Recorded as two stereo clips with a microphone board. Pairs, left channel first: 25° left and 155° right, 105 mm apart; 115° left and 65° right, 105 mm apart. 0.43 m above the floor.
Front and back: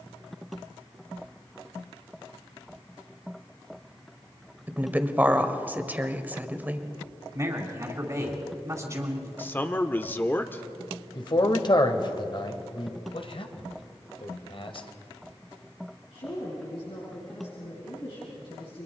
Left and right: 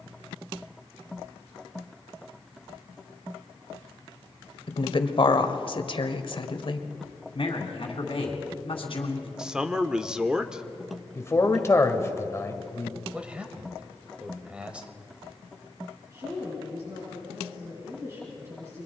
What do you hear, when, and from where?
4.7 s a woman speaking: 130° left, 1.5 m
7.3 s a man speaking: 150° left, 2.5 m
9.4 s a man speaking: straight ahead, 0.9 m
11.2 s a man speaking: 55° left, 1.7 m
13.1 s a man speaking: 10° left, 2.0 m
16.1 s a woman speaking: 10° right, 5.5 m